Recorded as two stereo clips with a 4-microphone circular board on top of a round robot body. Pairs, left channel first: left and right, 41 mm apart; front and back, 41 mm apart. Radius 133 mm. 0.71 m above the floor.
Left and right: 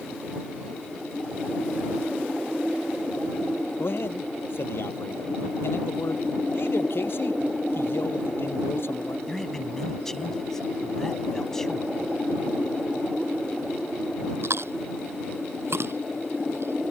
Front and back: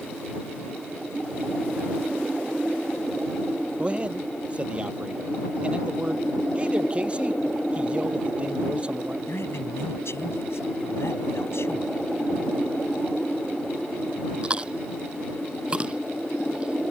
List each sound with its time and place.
3.8 s a man speaking: 120° left
9.3 s a man speaking: 10° left
14.4 s chewing: 115° right